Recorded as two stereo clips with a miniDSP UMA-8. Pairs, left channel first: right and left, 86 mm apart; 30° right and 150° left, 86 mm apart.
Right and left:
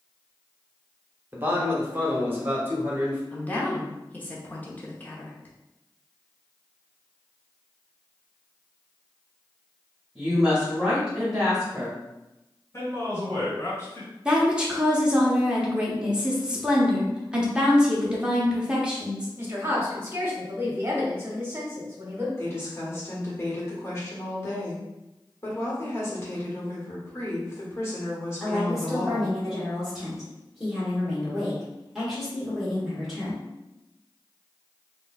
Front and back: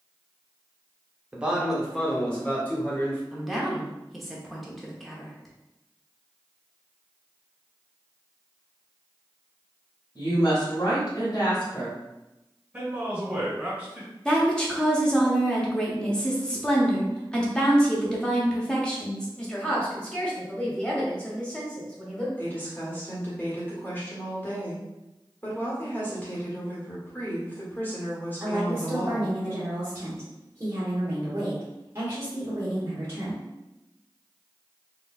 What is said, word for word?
The bottom of the funnel was about two hundred. "I'm down," he said, pointing to the cataract. You must write and ask her. Ten miles away, perhaps fifty. That which causes honor and greatness is the splendor and bounty of the divine perfections. Mister Hobbs could scarcely believe the evidence of his senses when he looked. They discussed and debated the question all day. But while they hesitated over the reprieve, the prisoner was beyond the law. A light was still burning in the general's tent, he having remained awake, anxiously awaiting their return.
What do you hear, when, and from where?
1.3 s a man speaking: 90° left, 0.9 m; by 3.2 s 25° left, 1.4 m
3.3 s a woman speaking: 120° right, 0.9 m
10.2 s a woman speaking: 10° left, 1.9 m
12.7 s a man speaking: 140° right, 1.9 m
14.2 s a woman speaking: 35° left, 0.8 m
19.4 s a woman speaking: 40° left, 1.2 m
22.4 s a woman speaking: 80° right, 1.4 m
28.4 s a woman speaking: 170° left, 1.2 m